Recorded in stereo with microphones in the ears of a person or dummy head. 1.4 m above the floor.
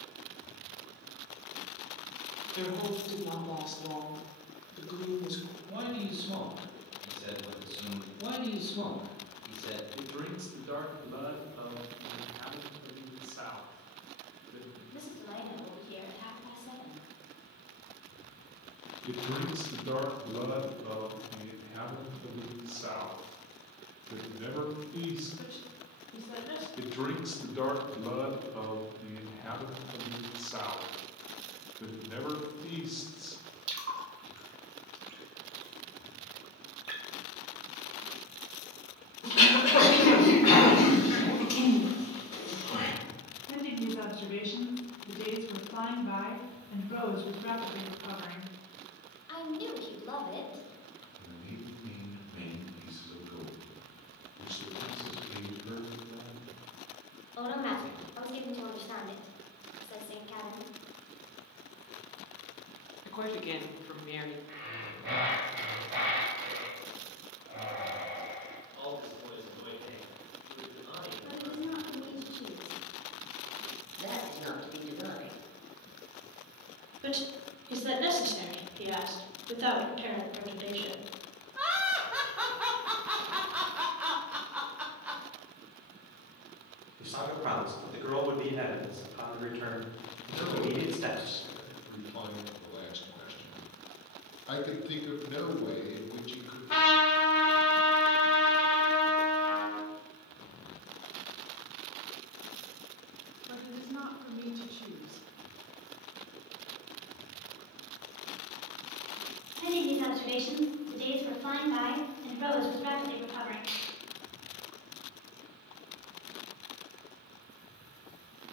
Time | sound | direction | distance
2.5 | a woman speaking | 55° left (ahead or behind) | 1.1 m
5.7 | a man speaking | 45° right (ahead or behind) | 1.3 m
8.2 | a man speaking | 80° left | 1.9 m
9.9 | a man speaking | 80° right | 0.8 m
14.9 | a woman speaking | 70° left (ahead or behind) | 1.4 m
19.1 | a man speaking | 75° right (ahead or behind) | 1.7 m
25.4 | a woman speaking | 65° left (ahead or behind) | 1.0 m
26.8 | a man speaking | 5° right (ahead or behind) | 0.6 m
33.7 | a splash | 70° right (ahead or behind) | 0.7 m
39.2 | throat clearing | 70° left (ahead or behind) | 1.8 m
43.5 | a woman speaking | 55° left (ahead or behind) | 1.6 m
49.3 | a woman speaking | 25° left (ahead or behind) | 0.8 m
51.2 | a man speaking | 60° right (ahead or behind) | 1.5 m
57.4 | a woman speaking | 40° left (ahead or behind) | 0.9 m
63.0 | a woman speaking | 60° left (ahead or behind) | 0.5 m
64.5 | breathing | 60° right (ahead or behind) | 1.9 m
68.8 | a man speaking | 65° right (ahead or behind) | 1.4 m
71.2 | a woman speaking | 70° left (ahead or behind) | 0.9 m
74.0 | a woman speaking | 55° right (ahead or behind) | 1.1 m
77.0 | a woman speaking | 40° right (ahead or behind) | 0.7 m
81.5 | laughter | 10° right (ahead or behind) | 0.7 m
87.0 | a man speaking | 40° right (ahead or behind) | 1.0 m
90.3 | a man speaking | 40° left (ahead or behind) | 1.0 m
96.7 | a trumpet | 70° left (ahead or behind) | 1.8 m
103.5 | a woman speaking | 80° right | 0.6 m
109.6 | a woman speaking | 70° right (ahead or behind) | 1.7 m
113.7 | a finger snap | 45° right (ahead or behind) | 0.7 m